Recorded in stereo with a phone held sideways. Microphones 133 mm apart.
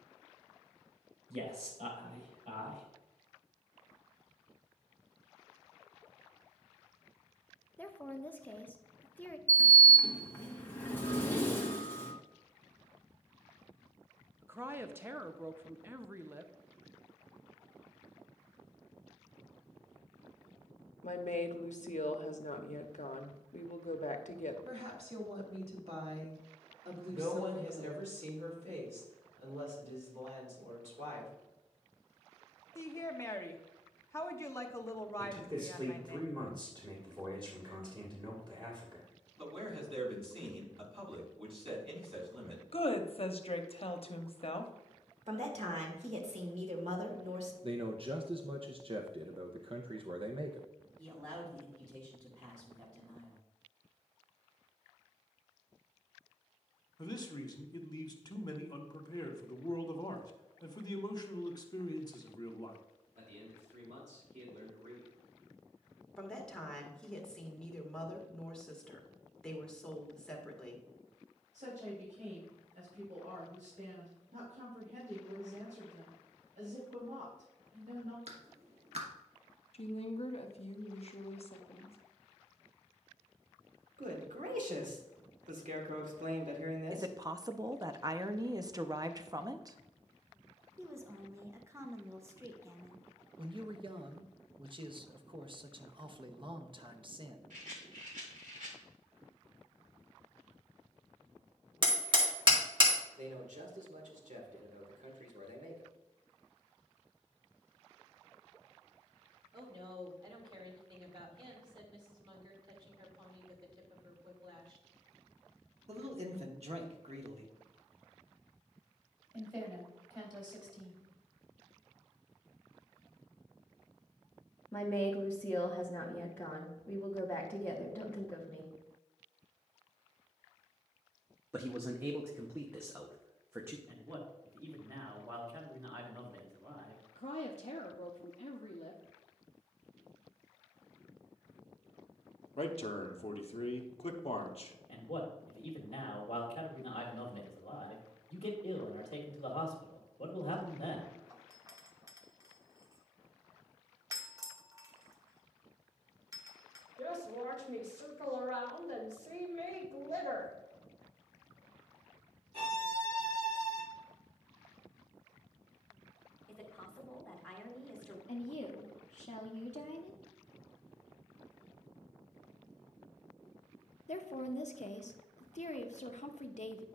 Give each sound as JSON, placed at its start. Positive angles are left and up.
{"t": 1.3, "sound": "a man speaking", "side_deg": -65, "distance_m": 3.0}
{"t": 7.8, "sound": "a woman speaking", "side_deg": 15, "distance_m": 0.7}
{"t": 9.5, "sound": "a sliding door", "side_deg": 15, "distance_m": 1.4}
{"t": 14.4, "sound": "a woman speaking", "side_deg": -20, "distance_m": 0.6}
{"t": 21.0, "sound": "a woman speaking", "side_deg": 70, "distance_m": 0.8}
{"t": 24.6, "sound": "a woman speaking", "side_deg": -60, "distance_m": 2.0}
{"t": 27.1, "sound": "a woman speaking", "side_deg": -70, "distance_m": 3.0}
{"t": 32.8, "sound": "a woman speaking", "side_deg": 20, "distance_m": 0.9}
{"t": 35.2, "sound": "a man speaking", "side_deg": -35, "distance_m": 1.8}
{"t": 39.4, "sound": "a man speaking", "side_deg": -50, "distance_m": 3.5}
{"t": 42.7, "sound": "a woman speaking", "side_deg": 50, "distance_m": 0.8}
{"t": 45.3, "sound": "a woman speaking", "side_deg": -65, "distance_m": 1.8}
{"t": 47.6, "sound": "a man speaking", "side_deg": -45, "distance_m": 0.6}
{"t": 51.0, "sound": "a man speaking", "side_deg": -35, "distance_m": 2.0}
{"t": 57.0, "sound": "a man speaking", "side_deg": 30, "distance_m": 1.2}
{"t": 63.1, "sound": "a man speaking", "side_deg": -75, "distance_m": 3.0}
{"t": 66.2, "sound": "a woman speaking", "side_deg": 5, "distance_m": 1.7}
{"t": 71.5, "sound": "a woman speaking", "side_deg": -80, "distance_m": 3.0}
{"t": 78.3, "sound": "a clap", "side_deg": -55, "distance_m": 1.5}
{"t": 79.7, "sound": "a woman speaking", "side_deg": 55, "distance_m": 0.9}
{"t": 84.0, "sound": "a man speaking", "side_deg": -85, "distance_m": 1.7}
{"t": 86.9, "sound": "a woman speaking", "side_deg": -30, "distance_m": 0.6}
{"t": 90.8, "sound": "a woman speaking", "side_deg": -25, "distance_m": 1.0}
{"t": 93.4, "sound": "a man speaking", "side_deg": -40, "distance_m": 0.8}
{"t": 97.5, "sound": "a rattle", "side_deg": -80, "distance_m": 2.0}
{"t": 101.8, "sound": "hammering", "side_deg": -40, "distance_m": 1.8}
{"t": 103.2, "sound": "a man speaking", "side_deg": -80, "distance_m": 1.9}
{"t": 109.5, "sound": "a woman speaking", "side_deg": -40, "distance_m": 2.5}
{"t": 115.9, "sound": "a man speaking", "side_deg": -55, "distance_m": 1.4}
{"t": 119.3, "sound": "a woman speaking", "side_deg": -35, "distance_m": 3.5}
{"t": 124.7, "sound": "a woman speaking", "side_deg": 15, "distance_m": 1.1}
{"t": 131.5, "sound": "a man speaking", "side_deg": -20, "distance_m": 0.8}
{"t": 133.9, "sound": "a man speaking", "side_deg": -30, "distance_m": 1.4}
{"t": 137.2, "sound": "a woman speaking", "side_deg": 65, "distance_m": 0.7}
{"t": 142.6, "sound": "a man speaking", "side_deg": 50, "distance_m": 1.0}
{"t": 144.9, "sound": "a man speaking", "side_deg": 60, "distance_m": 1.5}
{"t": 151.3, "sound": "a doorbell", "side_deg": -25, "distance_m": 0.7}
{"t": 157.0, "sound": "a woman speaking", "side_deg": -70, "distance_m": 2.5}
{"t": 162.5, "sound": "a violin", "side_deg": -50, "distance_m": 2.5}
{"t": 166.5, "sound": "a woman speaking", "side_deg": 5, "distance_m": 2.0}
{"t": 168.3, "sound": "a woman speaking", "side_deg": 70, "distance_m": 0.8}
{"t": 174.1, "sound": "a woman speaking", "side_deg": 65, "distance_m": 0.8}